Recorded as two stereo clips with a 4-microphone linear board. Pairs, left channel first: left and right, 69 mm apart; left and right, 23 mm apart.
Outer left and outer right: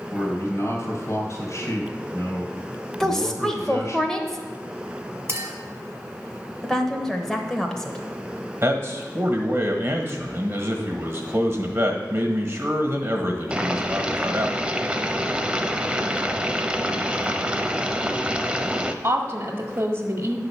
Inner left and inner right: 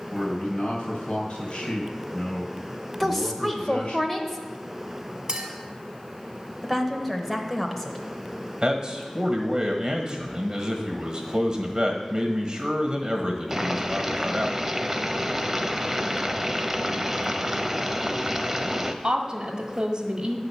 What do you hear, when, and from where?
0.1 s a man speaking: 50° left (ahead or behind), 2.5 m
3.0 s a woman speaking: 10° left (ahead or behind), 0.9 m
5.3 s a clink: 40° right (ahead or behind), 1.4 m
6.6 s a woman speaking: 10° left (ahead or behind), 0.9 m
8.6 s a man speaking: 40° right (ahead or behind), 1.3 m
13.5 s boiling: 15° right (ahead or behind), 0.5 m
19.0 s a woman speaking: 35° right (ahead or behind), 1.2 m